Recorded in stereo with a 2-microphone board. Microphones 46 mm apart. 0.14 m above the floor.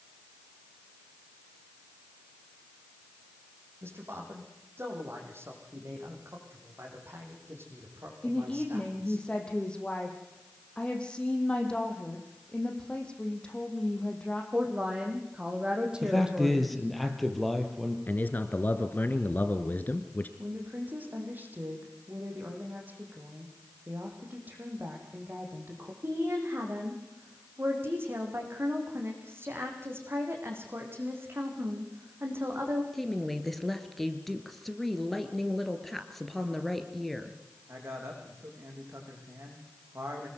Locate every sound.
3.8 s a man speaking: 60° right (ahead or behind), 7.5 m
8.2 s a woman speaking: 20° left (ahead or behind), 5.5 m
14.5 s a woman speaking: 20° right (ahead or behind), 5 m
16.0 s a man speaking: centre (ahead or behind), 3.5 m
18.1 s a man speaking: 45° left (ahead or behind), 1.6 m
20.4 s a woman speaking: 45° right (ahead or behind), 7 m
26.0 s a woman speaking: 60° right (ahead or behind), 7 m
32.9 s a woman speaking: 5° left (ahead or behind), 2.5 m
37.7 s a man speaking: 75° right (ahead or behind), 8 m